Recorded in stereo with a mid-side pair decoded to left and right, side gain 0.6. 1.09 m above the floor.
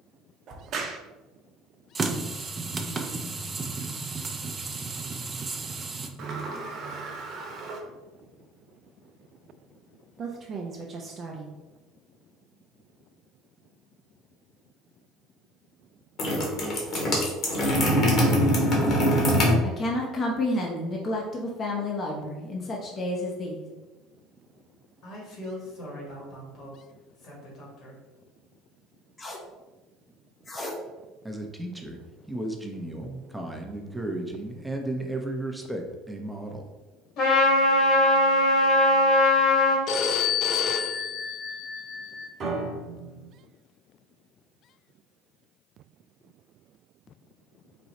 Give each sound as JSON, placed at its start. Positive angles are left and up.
{"t": 0.5, "sound": "a crack", "azimuth_deg": -55, "distance_m": 0.8}
{"t": 1.9, "sound": "a running tap", "azimuth_deg": -20, "distance_m": 0.6}
{"t": 6.2, "sound": "a sliding door", "azimuth_deg": -50, "distance_m": 1.0}
{"t": 10.2, "sound": "a woman speaking", "azimuth_deg": -40, "distance_m": 0.6}
{"t": 16.2, "sound": "dripping", "azimuth_deg": 50, "distance_m": 1.5}
{"t": 19.6, "sound": "a woman speaking", "azimuth_deg": 40, "distance_m": 0.8}
{"t": 25.0, "sound": "a man speaking", "azimuth_deg": 60, "distance_m": 1.7}
{"t": 29.2, "sound": "tape being pulled", "azimuth_deg": 25, "distance_m": 0.7}
{"t": 31.2, "sound": "a man speaking", "azimuth_deg": -5, "distance_m": 0.7}
{"t": 37.2, "sound": "a trumpet", "azimuth_deg": 65, "distance_m": 2.0}
{"t": 39.9, "sound": "a phone ringing", "azimuth_deg": 55, "distance_m": 0.5}
{"t": 42.4, "sound": "a piano", "azimuth_deg": -40, "distance_m": 1.5}